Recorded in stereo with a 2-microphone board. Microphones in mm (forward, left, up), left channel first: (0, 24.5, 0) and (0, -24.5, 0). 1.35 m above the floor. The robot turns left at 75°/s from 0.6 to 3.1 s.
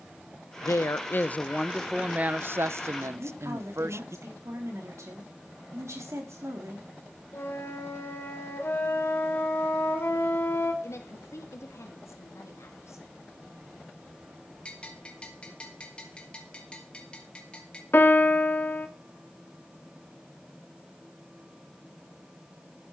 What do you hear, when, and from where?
0.6 s a woman speaking: 85° left, 0.6 m; by 4.2 s 100° right, 0.6 m
3.2 s a woman speaking: 80° right, 3.5 m
7.3 s a flute: 50° left (ahead or behind), 3 m
10.8 s a woman speaking: 90° left, 2 m
14.7 s a bell: 20° left (ahead or behind), 2.5 m
17.9 s a piano: 45° left (ahead or behind), 1.2 m